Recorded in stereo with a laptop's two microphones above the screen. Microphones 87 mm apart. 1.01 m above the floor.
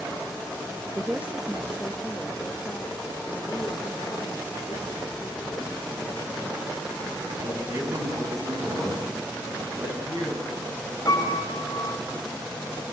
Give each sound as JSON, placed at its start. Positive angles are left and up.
{"t": 0.9, "sound": "a woman speaking", "side_deg": -25, "distance_m": 0.9}
{"t": 7.4, "sound": "a man speaking", "side_deg": -50, "distance_m": 9.0}
{"t": 11.1, "sound": "a piano", "side_deg": 45, "distance_m": 3.5}